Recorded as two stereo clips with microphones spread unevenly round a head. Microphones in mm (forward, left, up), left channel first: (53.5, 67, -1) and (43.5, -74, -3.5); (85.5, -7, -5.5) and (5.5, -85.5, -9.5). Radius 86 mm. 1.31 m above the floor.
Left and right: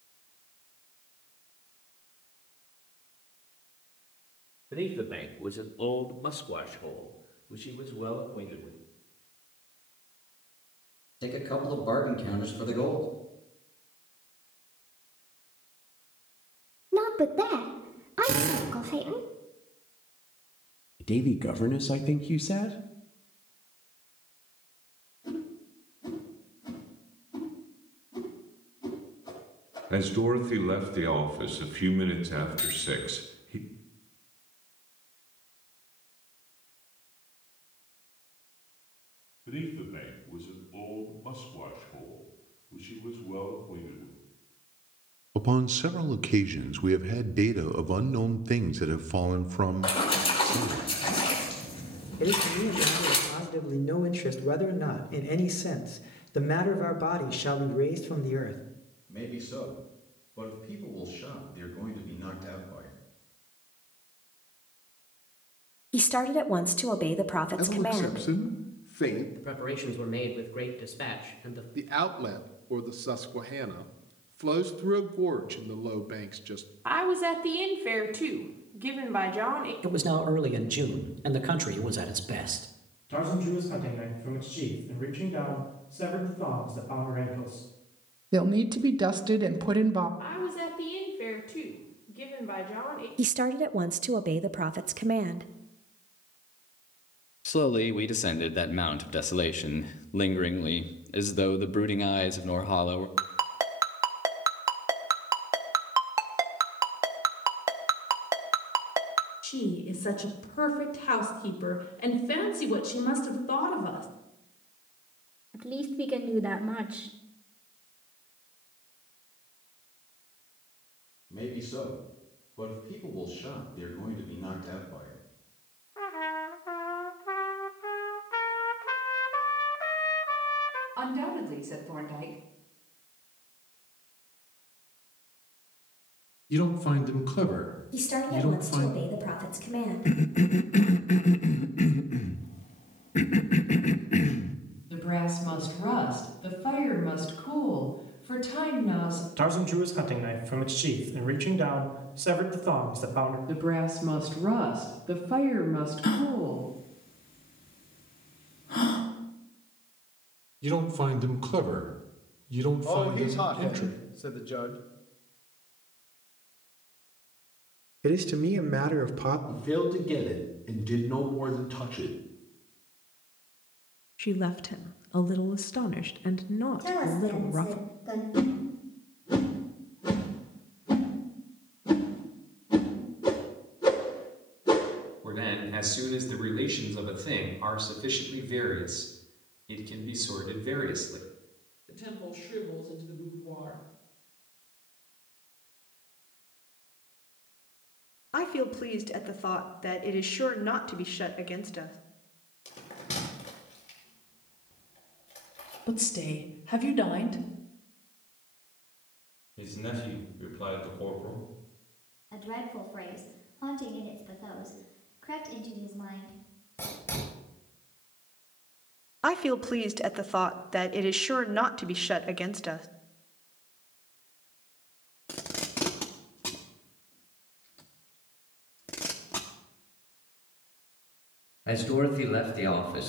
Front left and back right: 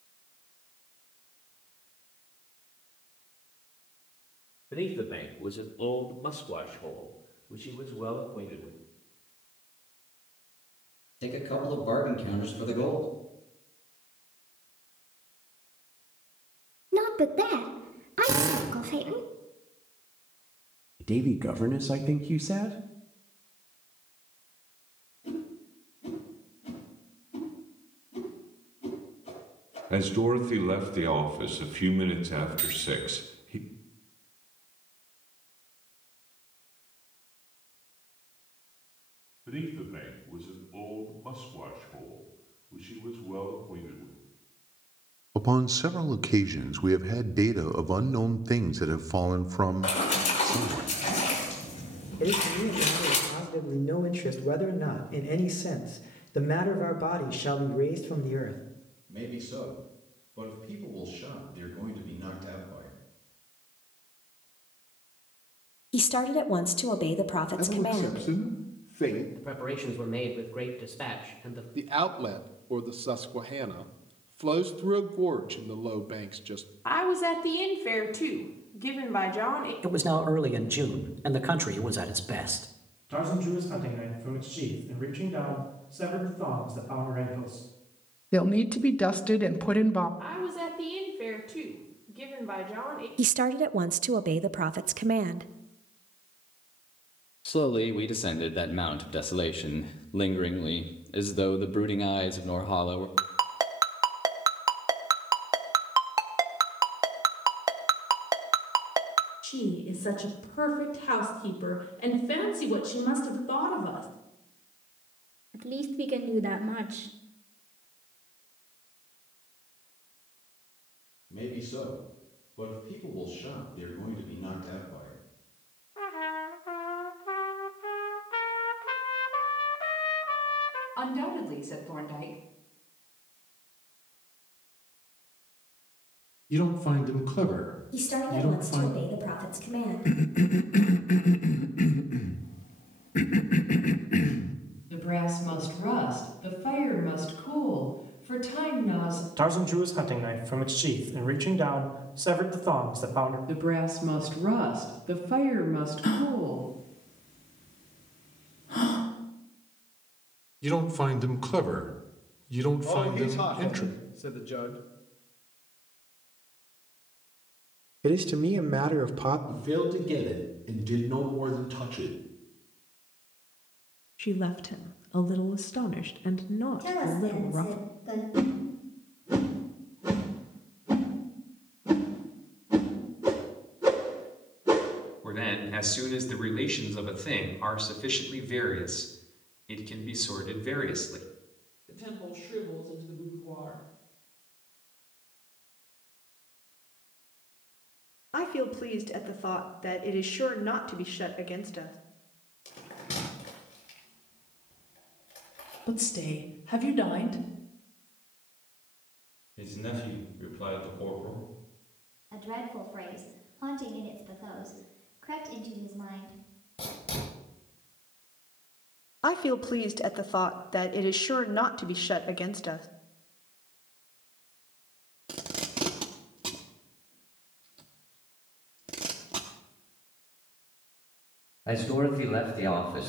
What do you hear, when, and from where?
4.7 s a man speaking: 25° right, 1.9 m; by 8.8 s 125° left, 5 m
11.2 s a man speaking: 30° left, 7 m
16.9 s a woman speaking: 170° right, 1.0 m
18.2 s a drill: 80° right, 2 m
21.0 s a woman speaking: 145° left, 0.6 m
25.2 s a whoosh: 25° left, 6.5 m
29.9 s a man speaking: 130° right, 2 m
32.6 s a microwave: 155° left, 4 m
39.5 s a man speaking: 140° left, 3.5 m
45.4 s a man speaking: 85° right, 0.7 m
49.8 s a splash: 35° left, 5.5 m
52.2 s a man speaking: 75° left, 1.7 m
59.1 s a man speaking: 160° left, 6 m
65.9 s a woman speaking: 5° left, 1.1 m
67.6 s a man speaking: 95° left, 1.0 m
69.3 s a man speaking: 125° left, 2.0 m
71.8 s a man speaking: 100° right, 1.1 m
76.8 s a woman speaking: 20° right, 2.5 m
79.8 s a man speaking: 65° right, 1.6 m
83.1 s a man speaking: 140° left, 8.5 m
88.3 s a woman speaking: 35° right, 1.2 m
90.2 s a woman speaking: 135° left, 1.5 m
93.2 s a woman speaking: 145° right, 0.5 m
97.5 s a man speaking: 80° left, 0.6 m
103.2 s a ringtone: 140° right, 0.7 m
109.4 s a woman speaking: 65° left, 3.5 m
115.5 s a woman speaking: 175° right, 1.2 m
121.3 s a man speaking: 25° left, 4 m
126.0 s a trumpet: 30° left, 1.1 m
131.0 s a woman speaking: 25° right, 10 m
136.5 s a man speaking: 85° left, 1.9 m
137.9 s a woman speaking: 65° left, 5 m
140.1 s a cough: 45° left, 0.7 m
144.9 s a woman speaking: 35° left, 8 m
149.4 s a man speaking: 85° right, 2.5 m
153.5 s a woman speaking: 160° right, 1.6 m
156.0 s a gasp: 65° left, 1.9 m
160.6 s a man speaking: 45° right, 1.9 m
162.8 s a man speaking: 30° left, 2 m
168.0 s a man speaking: 100° right, 1.2 m
169.5 s a man speaking: 170° left, 3.5 m
174.2 s a woman speaking: 65° left, 0.7 m
176.8 s a woman speaking: 25° left, 3 m
178.3 s a whoosh: 155° left, 1.2 m
185.2 s a man speaking: 40° right, 5 m
191.9 s a woman speaking: 120° left, 9.5 m
198.3 s a woman speaking: 70° left, 1.1 m
202.7 s a bell: 50° left, 5.5 m
205.9 s a woman speaking: 55° left, 2 m
209.6 s a man speaking: 40° left, 5.5 m
212.3 s a woman speaking: 155° left, 5.5 m
216.8 s writing: 10° left, 10 m
219.2 s a woman speaking: 10° right, 0.9 m
225.3 s tape being pulled: 165° left, 0.8 m
231.7 s a man speaking: 115° left, 3.5 m